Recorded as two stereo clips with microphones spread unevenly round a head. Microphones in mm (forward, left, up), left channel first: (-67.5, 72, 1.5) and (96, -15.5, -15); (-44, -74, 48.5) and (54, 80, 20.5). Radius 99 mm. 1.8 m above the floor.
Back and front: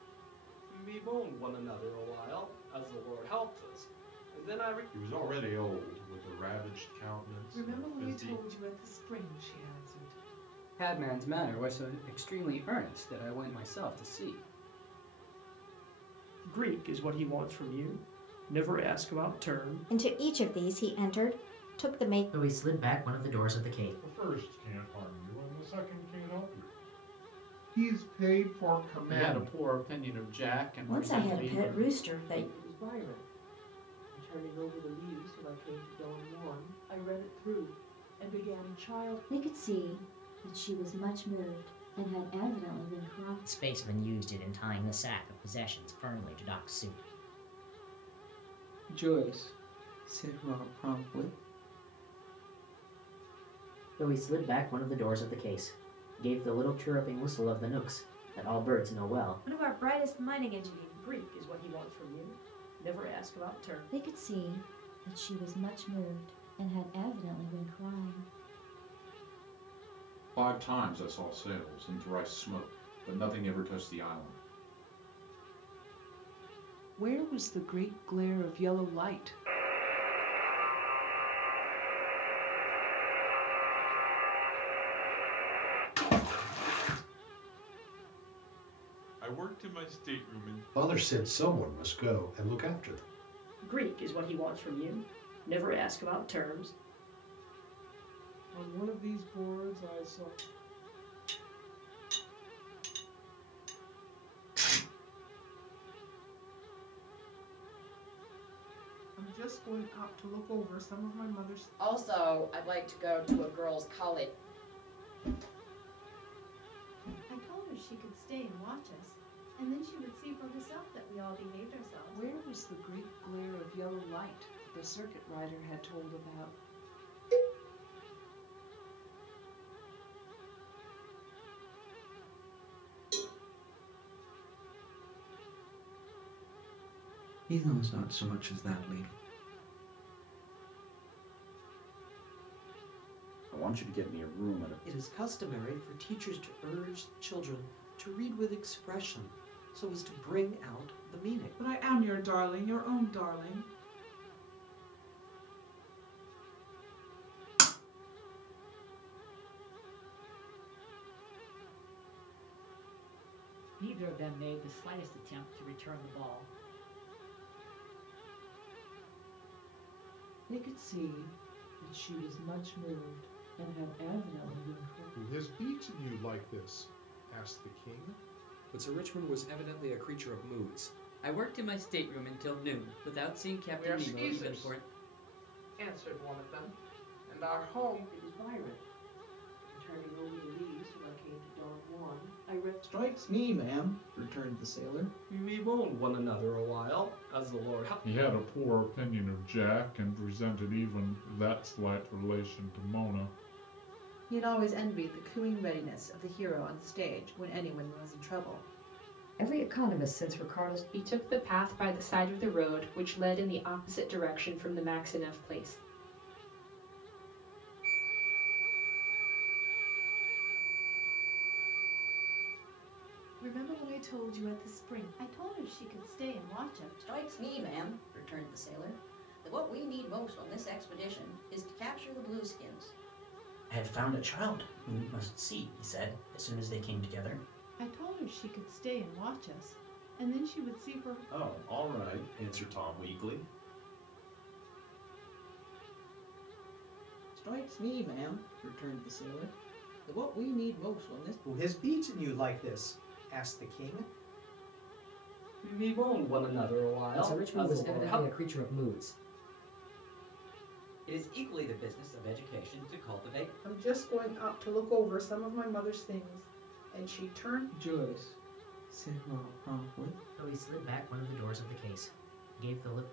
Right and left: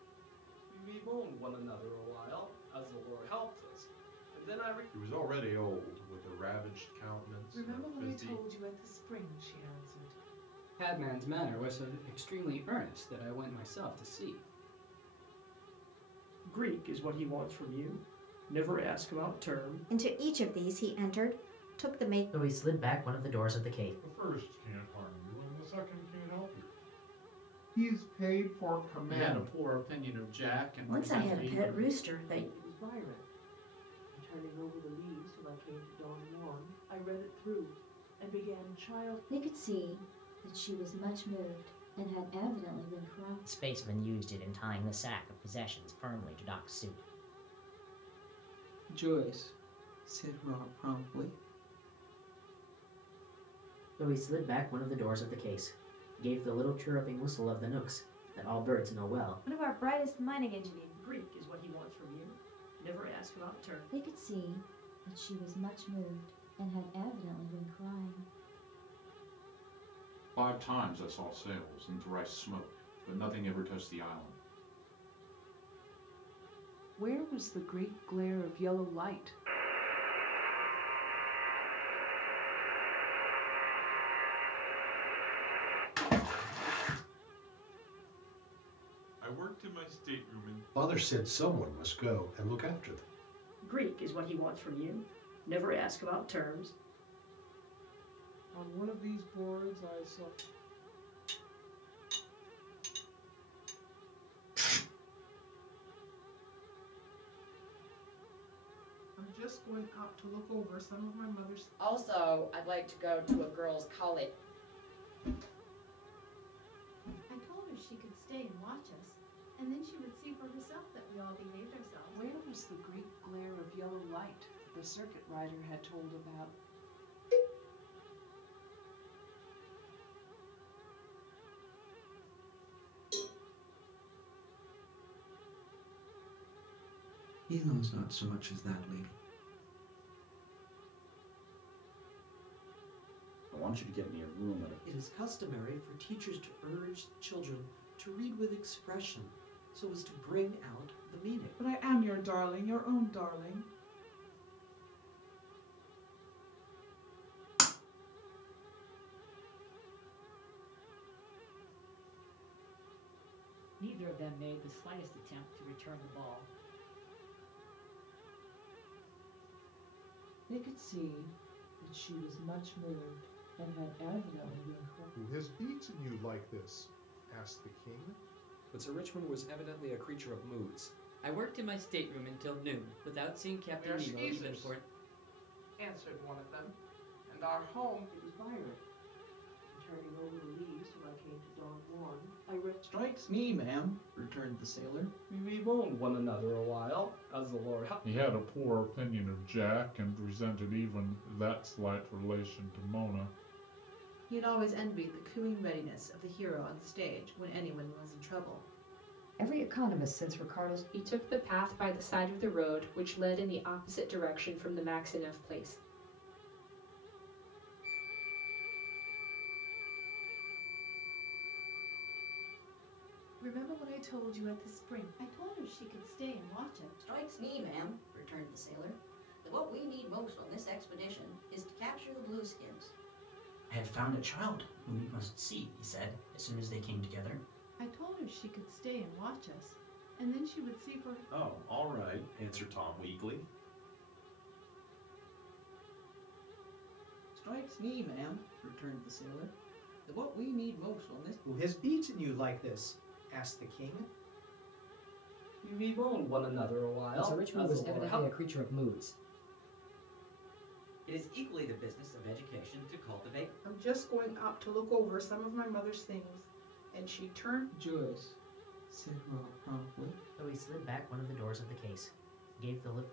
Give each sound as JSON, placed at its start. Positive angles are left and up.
{"t": 0.7, "sound": "a man speaking", "azimuth_deg": 60, "distance_m": 1.5}
{"t": 4.9, "sound": "a man speaking", "azimuth_deg": 20, "distance_m": 1.6}
{"t": 7.5, "sound": "a woman speaking", "azimuth_deg": 25, "distance_m": 1.8}
{"t": 10.8, "sound": "a man speaking", "azimuth_deg": 100, "distance_m": 0.8}
{"t": 16.4, "sound": "a man speaking", "azimuth_deg": 0, "distance_m": 0.7}
{"t": 19.9, "sound": "a woman speaking", "azimuth_deg": 100, "distance_m": 0.6}
{"t": 22.3, "sound": "a man speaking", "azimuth_deg": -40, "distance_m": 1.4}
{"t": 24.0, "sound": "a man speaking", "azimuth_deg": 35, "distance_m": 1.9}
{"t": 27.8, "sound": "a man speaking", "azimuth_deg": -55, "distance_m": 0.9}
{"t": 29.1, "sound": "a man speaking", "azimuth_deg": 75, "distance_m": 1.0}
{"t": 30.9, "sound": "a woman speaking", "azimuth_deg": 95, "distance_m": 1.0}
{"t": 32.5, "sound": "a woman speaking", "azimuth_deg": 45, "distance_m": 1.4}
{"t": 39.3, "sound": "a woman speaking", "azimuth_deg": 75, "distance_m": 2.0}
{"t": 43.5, "sound": "a man speaking", "azimuth_deg": 160, "distance_m": 0.5}
{"t": 48.9, "sound": "a woman speaking", "azimuth_deg": 55, "distance_m": 0.9}
{"t": 54.0, "sound": "a man speaking", "azimuth_deg": 85, "distance_m": 2.0}
{"t": 59.5, "sound": "a woman speaking", "azimuth_deg": -40, "distance_m": 1.0}
{"t": 61.0, "sound": "a man speaking", "azimuth_deg": 45, "distance_m": 1.3}
{"t": 63.9, "sound": "a woman speaking", "azimuth_deg": -5, "distance_m": 0.5}
{"t": 70.4, "sound": "a man speaking", "azimuth_deg": 35, "distance_m": 1.1}
{"t": 77.0, "sound": "a woman speaking", "azimuth_deg": -35, "distance_m": 0.5}
{"t": 79.5, "sound": "a buzzer", "azimuth_deg": 50, "distance_m": 3.0}
{"t": 86.0, "sound": "a splash", "azimuth_deg": 160, "distance_m": 0.8}
{"t": 89.2, "sound": "a man speaking", "azimuth_deg": 70, "distance_m": 1.0}
{"t": 90.8, "sound": "a man speaking", "azimuth_deg": 15, "distance_m": 1.2}
{"t": 93.6, "sound": "a man speaking", "azimuth_deg": 30, "distance_m": 1.4}
{"t": 98.5, "sound": "a woman speaking", "azimuth_deg": 25, "distance_m": 1.0}
{"t": 100.4, "sound": "cutlery clinking", "azimuth_deg": 15, "distance_m": 1.6}
{"t": 104.6, "sound": "tape being pulled", "azimuth_deg": 5, "distance_m": 1.3}
{"t": 109.2, "sound": "a woman speaking", "azimuth_deg": 50, "distance_m": 1.1}
{"t": 111.8, "sound": "a woman speaking", "azimuth_deg": 40, "distance_m": 1.6}
{"t": 113.3, "sound": "a whoosh", "azimuth_deg": 40, "distance_m": 2.5}
{"t": 117.3, "sound": "a woman speaking", "azimuth_deg": 30, "distance_m": 1.6}
{"t": 122.1, "sound": "a woman speaking", "azimuth_deg": 115, "distance_m": 1.0}
{"t": 127.3, "sound": "a cowbell", "azimuth_deg": 40, "distance_m": 2.5}
{"t": 133.1, "sound": "a cowbell", "azimuth_deg": -5, "distance_m": 1.4}
{"t": 137.5, "sound": "a man speaking", "azimuth_deg": 55, "distance_m": 1.0}
{"t": 143.5, "sound": "a man speaking", "azimuth_deg": 80, "distance_m": 2.0}
{"t": 144.8, "sound": "a man speaking", "azimuth_deg": 65, "distance_m": 1.3}
{"t": 151.6, "sound": "a woman speaking", "azimuth_deg": -30, "distance_m": 1.0}
{"t": 157.6, "sound": "breaking glass", "azimuth_deg": -40, "distance_m": 1.2}
{"t": 163.8, "sound": "a man speaking", "azimuth_deg": 0, "distance_m": 0.7}
{"t": 170.5, "sound": "a woman speaking", "azimuth_deg": 15, "distance_m": 1.0}
{"t": 175.2, "sound": "a man speaking", "azimuth_deg": -175, "distance_m": 0.5}
{"t": 178.7, "sound": "a man speaking", "azimuth_deg": -40, "distance_m": 0.7}
{"t": 181.2, "sound": "a man speaking", "azimuth_deg": 110, "distance_m": 0.5}
{"t": 183.8, "sound": "a woman speaking", "azimuth_deg": 60, "distance_m": 1.5}
{"t": 188.1, "sound": "a woman speaking", "azimuth_deg": -5, "distance_m": 1.1}
{"t": 192.8, "sound": "a woman speaking", "azimuth_deg": 45, "distance_m": 2.0}
{"t": 195.3, "sound": "a man speaking", "azimuth_deg": -30, "distance_m": 1.0}
{"t": 198.0, "sound": "a man speaking", "azimuth_deg": 125, "distance_m": 0.5}
{"t": 204.3, "sound": "a woman speaking", "azimuth_deg": 80, "distance_m": 1.6}
{"t": 209.4, "sound": "a woman speaking", "azimuth_deg": 110, "distance_m": 0.8}
{"t": 210.9, "sound": "a woman speaking", "azimuth_deg": 55, "distance_m": 2.0}
{"t": 217.8, "sound": "a flute", "azimuth_deg": -45, "distance_m": 1.0}
{"t": 223.4, "sound": "a woman speaking", "azimuth_deg": 20, "distance_m": 1.1}
{"t": 225.2, "sound": "a woman speaking", "azimuth_deg": -115, "distance_m": 0.7}
{"t": 227.0, "sound": "a woman speaking", "azimuth_deg": 60, "distance_m": 2.0}
{"t": 233.7, "sound": "a man speaking", "azimuth_deg": 80, "distance_m": 2.5}
{"t": 237.8, "sound": "a woman speaking", "azimuth_deg": 25, "distance_m": 0.8}
{"t": 241.3, "sound": "a man speaking", "azimuth_deg": 40, "distance_m": 1.4}
{"t": 247.4, "sound": "a woman speaking", "azimuth_deg": 85, "distance_m": 2.0}
{"t": 251.4, "sound": "a man speaking", "azimuth_deg": 50, "distance_m": 1.9}
{"t": 255.6, "sound": "a man speaking", "azimuth_deg": 60, "distance_m": 2.0}
{"t": 257.2, "sound": "a man speaking", "azimuth_deg": -175, "distance_m": 0.6}
{"t": 261.1, "sound": "a man speaking", "azimuth_deg": 40, "distance_m": 1.7}
{"t": 263.6, "sound": "a woman speaking", "azimuth_deg": 50, "distance_m": 2.0}
{"t": 267.7, "sound": "a woman speaking", "azimuth_deg": 55, "distance_m": 0.9}
{"t": 270.4, "sound": "a man speaking", "azimuth_deg": -35, "distance_m": 1.1}